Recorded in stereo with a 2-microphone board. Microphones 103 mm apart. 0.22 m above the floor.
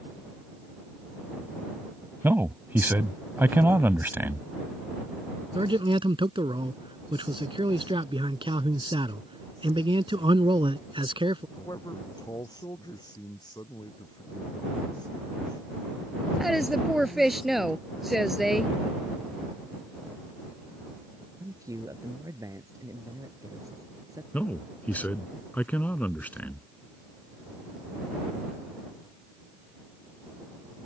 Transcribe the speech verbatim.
No, he said, I cannot understand. Sergeant Lantham took the roll, which was securely strapped behind Calhoun's saddle, and began to unroll it as carefully. However, tall soldiers seemed suddenly to forget. How does the poor fish know, says they? One few of the more advanced and inveterate voices said, No, he said, I cannot understand.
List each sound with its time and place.
2.2 s a man speaking: 20° right (ahead or behind)
5.5 s a man speaking: 55° right (ahead or behind)
11.6 s a man speaking: 40° left (ahead or behind)
16.4 s a woman speaking: centre (ahead or behind)
21.4 s a man speaking: 35° right (ahead or behind)
24.3 s a man speaking: 15° left (ahead or behind)